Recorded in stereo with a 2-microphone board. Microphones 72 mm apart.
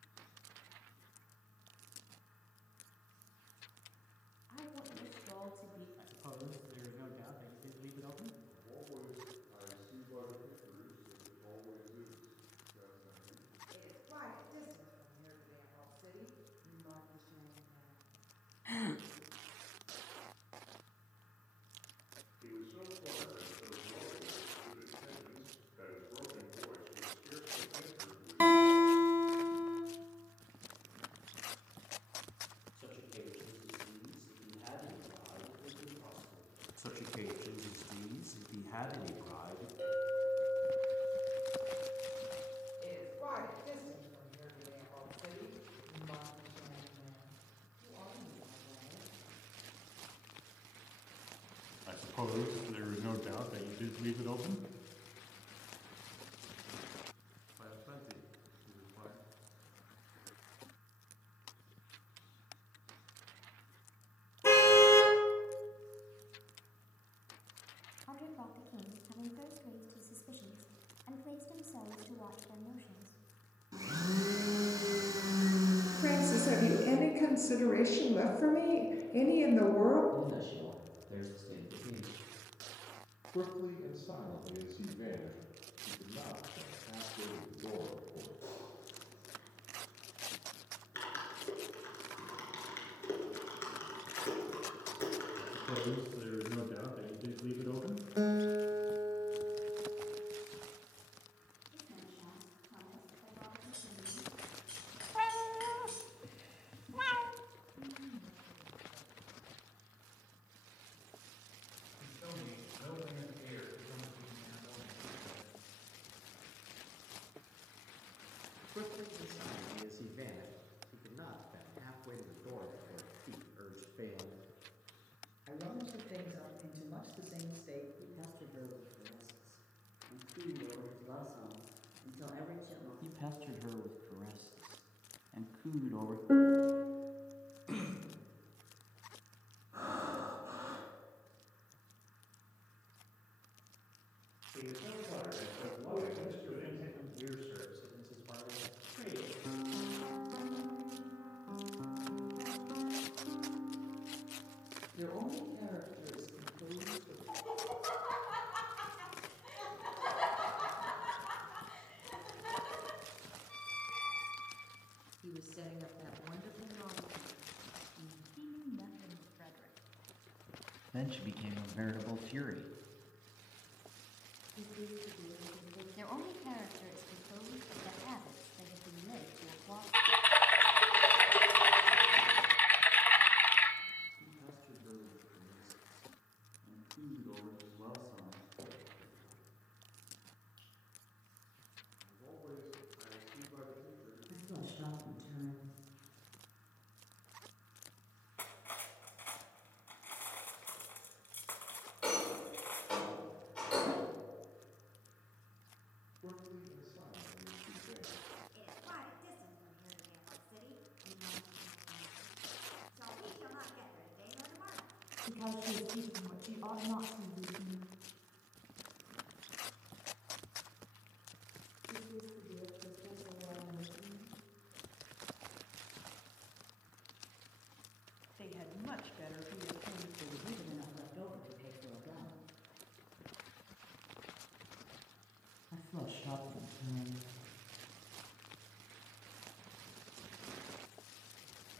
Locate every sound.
4.5 s a woman speaking: 35° left (ahead or behind), 1.7 m
6.0 s a man speaking: 35° right (ahead or behind), 1.4 m
8.4 s a man speaking: 60° right (ahead or behind), 4.5 m
13.7 s a woman speaking: 65° right (ahead or behind), 3.5 m
18.6 s a gasp: 35° left (ahead or behind), 0.8 m
22.4 s a man speaking: 25° right (ahead or behind), 8.5 m
28.4 s a guitar: 25° right (ahead or behind), 1.8 m
32.8 s a man speaking: 15° left (ahead or behind), 6.5 m
36.8 s a man speaking: 40° left (ahead or behind), 1.7 m
39.8 s a clink: 30° right (ahead or behind), 5 m
42.8 s a woman speaking: 15° left (ahead or behind), 6 m
47.8 s a woman speaking: 10° right (ahead or behind), 7 m
51.9 s a man speaking: 20° right (ahead or behind), 1.4 m
57.6 s a man speaking: 30° right (ahead or behind), 2.5 m
64.4 s a car horn: 35° left (ahead or behind), 2.5 m
68.1 s a woman speaking: 30° left (ahead or behind), 1.6 m
73.7 s a blender: 55° right (ahead or behind), 1.3 m
76.0 s a woman speaking: 40° left (ahead or behind), 3 m
80.1 s a man speaking: 55° right (ahead or behind), 6 m
83.3 s a man speaking: 55° left (ahead or behind), 3.5 m
88.4 s typing on a keyboard: 35° left (ahead or behind), 3.5 m
95.4 s a man speaking: 10° left (ahead or behind), 2.0 m
98.2 s a guitar: 55° right (ahead or behind), 1.0 m
101.7 s a woman speaking: 30° right (ahead or behind), 7 m
103.6 s scissors: 10° left (ahead or behind), 3.5 m
105.2 s a cat meowing: 5° right (ahead or behind), 0.7 m
107.8 s a woman speaking: 65° right (ahead or behind), 3.5 m
112.0 s a man speaking: 45° left (ahead or behind), 7.5 m
118.7 s a man speaking: 45° right (ahead or behind), 2.5 m
125.5 s a man speaking: 20° right (ahead or behind), 3 m
128.0 s a man speaking: 40° right (ahead or behind), 3 m
133.0 s a man speaking: 20° right (ahead or behind), 1.1 m
136.3 s a piano: 25° right (ahead or behind), 1.0 m
137.7 s throat clearing: 5° left (ahead or behind), 2.5 m
139.7 s breathing: 40° right (ahead or behind), 2.5 m
144.5 s a man speaking: 25° right (ahead or behind), 6 m
145.8 s a man speaking: 5° right (ahead or behind), 7.5 m
149.4 s a piano: 40° right (ahead or behind), 0.7 m
155.0 s a woman speaking: 70° right (ahead or behind), 3.5 m
157.3 s laughter: 15° left (ahead or behind), 1.3 m
163.5 s a squeak: 15° left (ahead or behind), 0.8 m
165.2 s a woman speaking: 15° right (ahead or behind), 2.5 m
168.4 s a woman speaking: 20° left (ahead or behind), 1.2 m
170.9 s a man speaking: 15° right (ahead or behind), 1.0 m
174.6 s a woman speaking: 45° left (ahead or behind), 6 m
176.0 s a woman speaking: 10° left (ahead or behind), 1.3 m
179.9 s typing on a keyboard: 25° left (ahead or behind), 0.6 m
184.2 s a man speaking: 50° right (ahead or behind), 2.5 m
188.6 s a finger snap: 70° right (ahead or behind), 4.5 m
192.0 s a man speaking: 10° right (ahead or behind), 3 m
194.3 s a woman speaking: 45° right (ahead or behind), 3 m
198.4 s cutlery clinking: 30° left (ahead or behind), 1.0 m
202.0 s a rattle: 10° left (ahead or behind), 6.5 m
203.9 s a snare drum: 45° right (ahead or behind), 5 m
206.2 s a man speaking: 70° right (ahead or behind), 3 m
208.5 s a woman speaking: 30° right (ahead or behind), 3 m
215.3 s a woman speaking: 35° right (ahead or behind), 1.8 m
221.9 s a woman speaking: 15° right (ahead or behind), 6 m
228.4 s a woman speaking: 20° left (ahead or behind), 1.3 m
230.2 s a man speaking: 25° right (ahead or behind), 3 m
235.7 s a woman speaking: 35° left (ahead or behind), 1.7 m